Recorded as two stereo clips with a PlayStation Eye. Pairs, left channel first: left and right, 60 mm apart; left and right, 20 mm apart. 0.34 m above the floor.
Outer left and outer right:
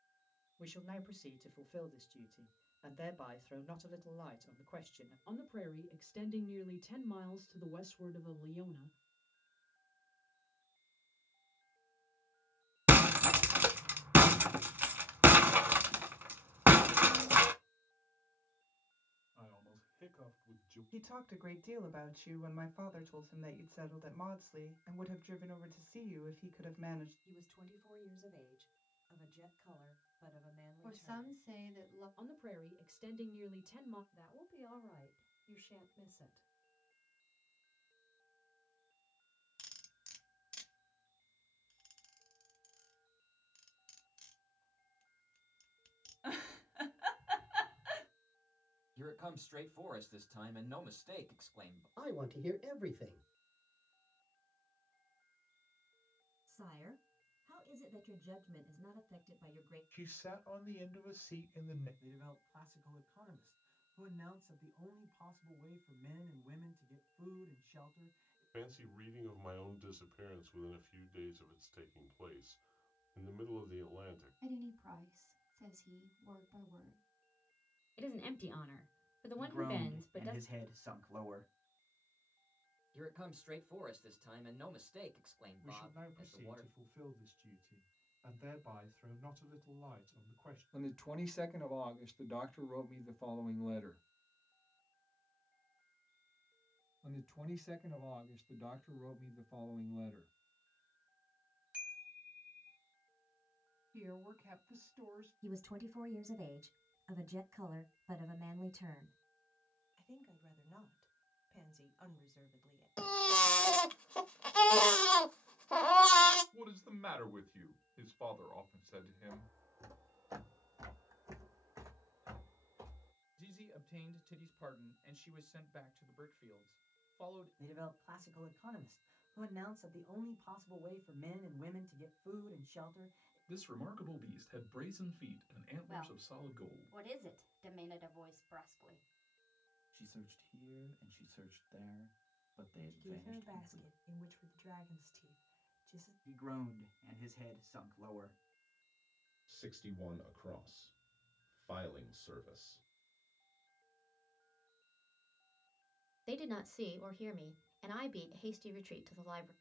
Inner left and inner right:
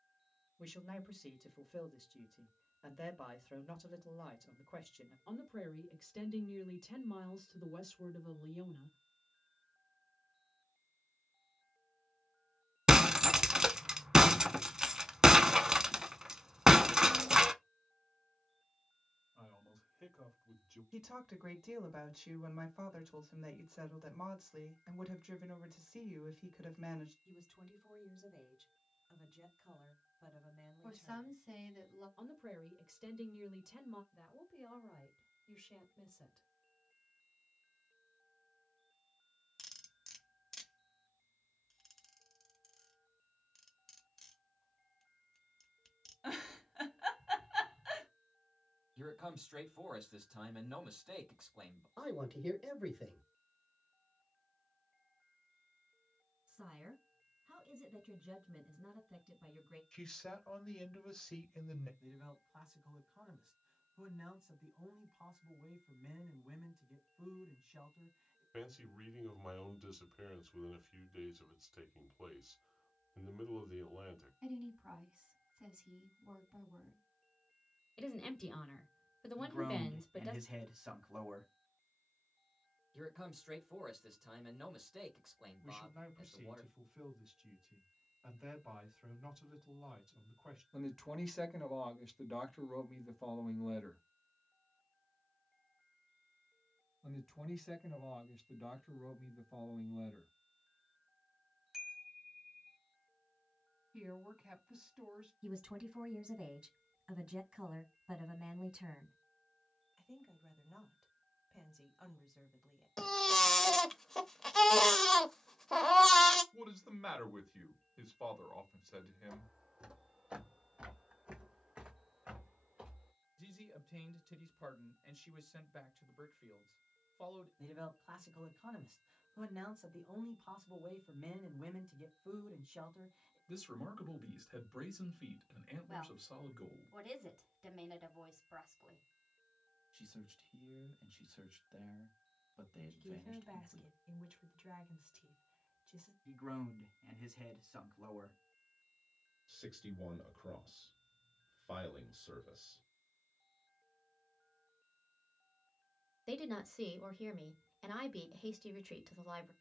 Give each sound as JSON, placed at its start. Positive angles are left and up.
{"t": 0.6, "sound": "a man speaking", "side_deg": 5, "distance_m": 0.9}
{"t": 5.3, "sound": "a woman speaking", "side_deg": 15, "distance_m": 0.8}
{"t": 12.9, "sound": "breaking glass", "side_deg": -35, "distance_m": 0.5}
{"t": 19.4, "sound": "a man speaking", "side_deg": -15, "distance_m": 1.3}
{"t": 20.9, "sound": "a woman speaking", "side_deg": -30, "distance_m": 1.4}
{"t": 27.2, "sound": "a woman speaking", "side_deg": -20, "distance_m": 2.0}
{"t": 30.8, "sound": "a woman speaking", "side_deg": -25, "distance_m": 2.0}
{"t": 32.2, "sound": "a woman speaking", "side_deg": -15, "distance_m": 1.0}
{"t": 34.1, "sound": "a woman speaking", "side_deg": 35, "distance_m": 1.2}
{"t": 39.6, "sound": "cutlery clinking", "side_deg": 15, "distance_m": 0.7}
{"t": 46.2, "sound": "a giggle", "side_deg": -15, "distance_m": 1.0}
{"t": 49.0, "sound": "a man speaking", "side_deg": -40, "distance_m": 2.5}
{"t": 52.0, "sound": "a man speaking", "side_deg": -10, "distance_m": 1.5}
{"t": 56.5, "sound": "a woman speaking", "side_deg": -60, "distance_m": 2.5}
{"t": 59.9, "sound": "a man speaking", "side_deg": 35, "distance_m": 1.2}
{"t": 62.0, "sound": "a man speaking", "side_deg": -35, "distance_m": 1.7}
{"t": 68.5, "sound": "a man speaking", "side_deg": -25, "distance_m": 1.3}
{"t": 74.4, "sound": "a woman speaking", "side_deg": -55, "distance_m": 2.5}
{"t": 78.0, "sound": "a woman speaking", "side_deg": 30, "distance_m": 1.0}
{"t": 79.4, "sound": "a man speaking", "side_deg": -30, "distance_m": 2.5}
{"t": 82.9, "sound": "a man speaking", "side_deg": -20, "distance_m": 1.1}
{"t": 85.6, "sound": "a man speaking", "side_deg": -30, "distance_m": 2.0}
{"t": 90.7, "sound": "a man speaking", "side_deg": 5, "distance_m": 0.8}
{"t": 97.0, "sound": "a man speaking", "side_deg": -5, "distance_m": 1.2}
{"t": 101.7, "sound": "a chime", "side_deg": -20, "distance_m": 1.7}
{"t": 103.9, "sound": "a woman speaking", "side_deg": -40, "distance_m": 1.9}
{"t": 105.4, "sound": "a woman speaking", "side_deg": -55, "distance_m": 2.5}
{"t": 110.0, "sound": "a woman speaking", "side_deg": 0, "distance_m": 1.6}
{"t": 113.0, "sound": "a baby crying", "side_deg": 20, "distance_m": 0.6}
{"t": 116.5, "sound": "a man speaking", "side_deg": -25, "distance_m": 1.2}
{"t": 119.3, "sound": "footsteps", "side_deg": -40, "distance_m": 1.0}
{"t": 123.4, "sound": "a man speaking", "side_deg": -15, "distance_m": 0.9}
{"t": 127.6, "sound": "a man speaking", "side_deg": -40, "distance_m": 2.0}
{"t": 133.5, "sound": "a man speaking", "side_deg": -20, "distance_m": 1.8}
{"t": 135.9, "sound": "a woman speaking", "side_deg": -25, "distance_m": 2.0}
{"t": 139.9, "sound": "a man speaking", "side_deg": -40, "distance_m": 1.3}
{"t": 142.9, "sound": "a woman speaking", "side_deg": -60, "distance_m": 1.7}
{"t": 146.2, "sound": "a man speaking", "side_deg": -50, "distance_m": 2.5}
{"t": 149.5, "sound": "a man speaking", "side_deg": -10, "distance_m": 1.3}
{"t": 156.3, "sound": "a woman speaking", "side_deg": 0, "distance_m": 0.9}